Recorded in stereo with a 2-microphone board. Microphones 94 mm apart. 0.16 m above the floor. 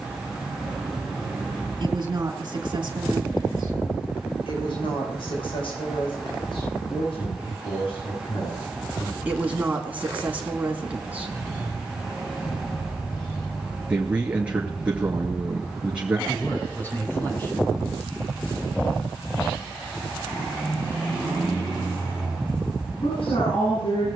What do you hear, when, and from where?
1.8 s a woman speaking: 50° right (ahead or behind), 2.5 m
4.5 s a woman speaking: 70° left (ahead or behind), 8 m
6.9 s a man speaking: 65° left (ahead or behind), 7 m
9.2 s a woman speaking: 15° right (ahead or behind), 1.5 m
13.9 s a man speaking: 10° right (ahead or behind), 2.5 m
16.3 s a man speaking: 25° left (ahead or behind), 5 m
23.0 s a woman speaking: 75° left (ahead or behind), 8 m